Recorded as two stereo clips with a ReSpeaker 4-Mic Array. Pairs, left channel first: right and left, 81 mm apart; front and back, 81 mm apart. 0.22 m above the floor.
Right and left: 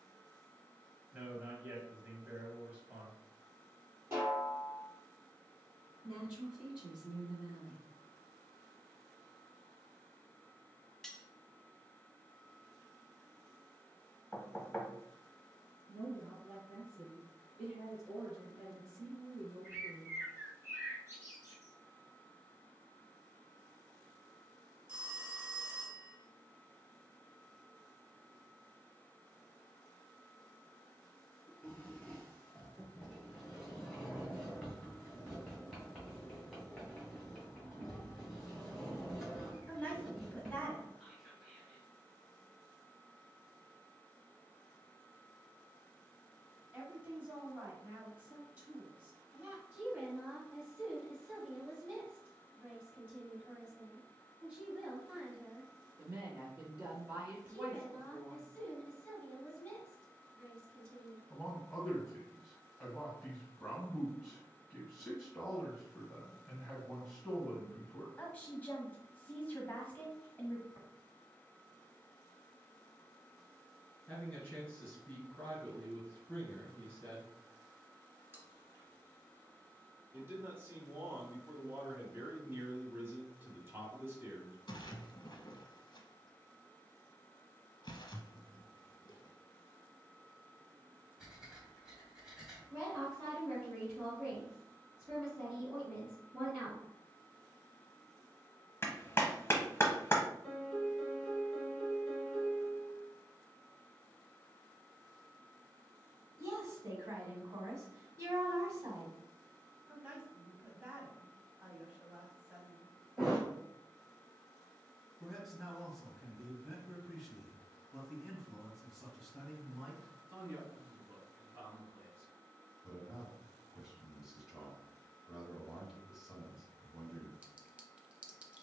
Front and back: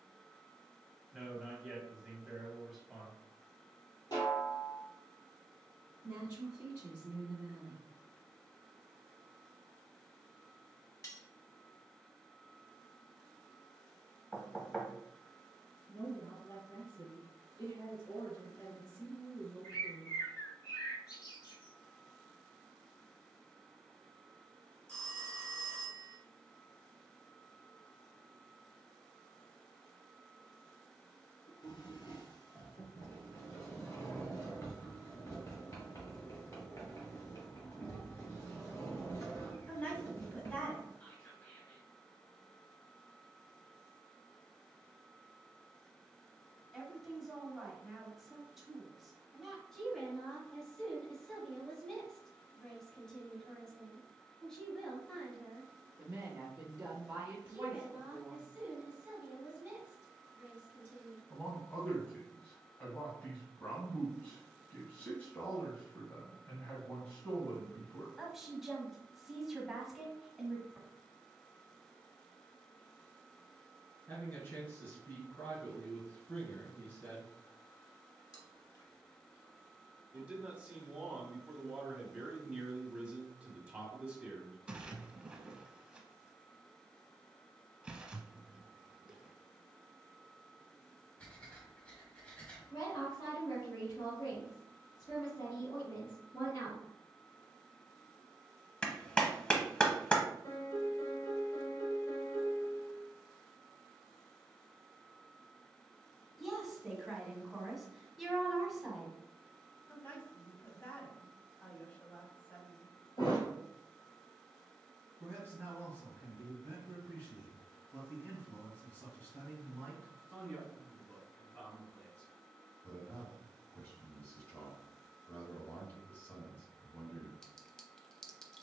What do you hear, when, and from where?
1.1 s a man speaking: 90° left, 1.0 m
4.1 s a snare drum: 30° left, 1.7 m
6.0 s a woman speaking: 150° left, 1.2 m
11.0 s cutlery clinking: 10° right, 0.7 m
14.3 s knocking: 40° right, 1.3 m
15.9 s a woman speaking: 10° left, 2 m
19.6 s a bird: 30° left, 1.3 m
24.9 s a phone ringing: 45° left, 0.8 m
31.5 s a drawer: 15° right, 1.4 m
33.0 s a sliding door: 5° left, 1.7 m
39.7 s a woman speaking: 45° right, 1.2 m
41.0 s whispering: 5° left, 1.3 m
46.7 s a woman speaking: 100° left, 1.4 m
49.7 s a woman speaking: 70° left, 1.5 m
56.0 s a woman speaking: 140° left, 1.3 m
57.5 s a woman speaking: 150° right, 1.7 m
61.3 s a man speaking: 20° right, 1.5 m
68.2 s a woman speaking: 100° right, 1.2 m
70.8 s tapping: 115° left, 1.4 m
74.1 s a man speaking: 25° right, 1.7 m
78.3 s chewing: 30° left, 1.2 m
80.1 s a man speaking: 120° left, 1.4 m
84.7 s a splash: 105° right, 0.6 m
91.2 s breathing: 25° left, 1.4 m
92.7 s a woman speaking: 10° left, 1.9 m
98.8 s a clap: 65° right, 0.9 m
100.4 s a piano: 5° right, 1.3 m
106.4 s a woman speaking: 90° left, 1.4 m
109.9 s a woman speaking: 35° left, 1.0 m
113.2 s a thud: 5° left, 1.6 m
115.2 s a man speaking: 5° right, 1.7 m
120.3 s a man speaking: 50° left, 1.9 m
122.8 s a man speaking: 15° left, 1.5 m
127.4 s a clink: 65° left, 0.5 m